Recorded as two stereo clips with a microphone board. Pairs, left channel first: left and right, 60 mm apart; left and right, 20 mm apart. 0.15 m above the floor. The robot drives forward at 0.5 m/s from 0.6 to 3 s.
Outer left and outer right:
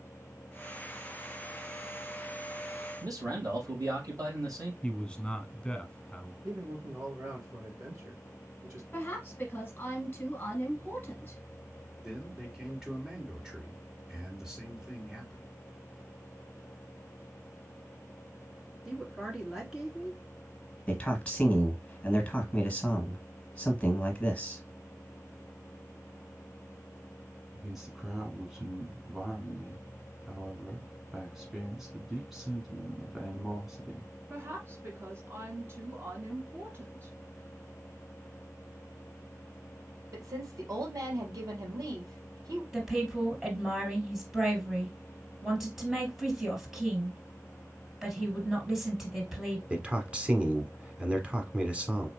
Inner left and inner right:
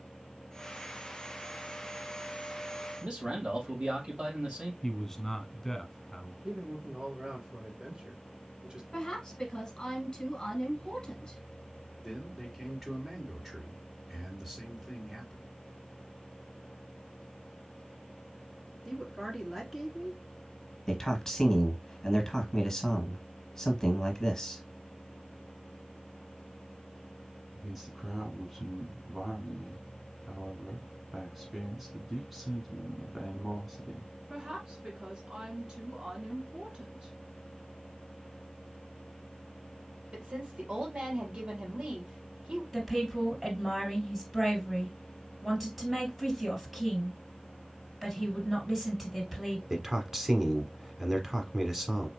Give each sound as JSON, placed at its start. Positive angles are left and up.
{"t": 3.0, "sound": "a man speaking", "side_deg": -75, "distance_m": 3.5}
{"t": 4.8, "sound": "a man speaking", "side_deg": 15, "distance_m": 1.0}
{"t": 6.4, "sound": "a man speaking", "side_deg": -55, "distance_m": 3.0}
{"t": 8.9, "sound": "a woman speaking", "side_deg": 30, "distance_m": 2.0}
{"t": 12.0, "sound": "a man speaking", "side_deg": -10, "distance_m": 3.0}
{"t": 18.9, "sound": "a woman speaking", "side_deg": -10, "distance_m": 2.0}
{"t": 20.9, "sound": "a man speaking", "side_deg": 20, "distance_m": 1.7}
{"t": 27.5, "sound": "a man speaking", "side_deg": -5, "distance_m": 1.1}
{"t": 34.3, "sound": "a woman speaking", "side_deg": -40, "distance_m": 1.8}
{"t": 40.1, "sound": "a woman speaking", "side_deg": -70, "distance_m": 3.5}
{"t": 42.7, "sound": "a woman speaking", "side_deg": -10, "distance_m": 3.0}
{"t": 49.7, "sound": "a man speaking", "side_deg": -20, "distance_m": 1.0}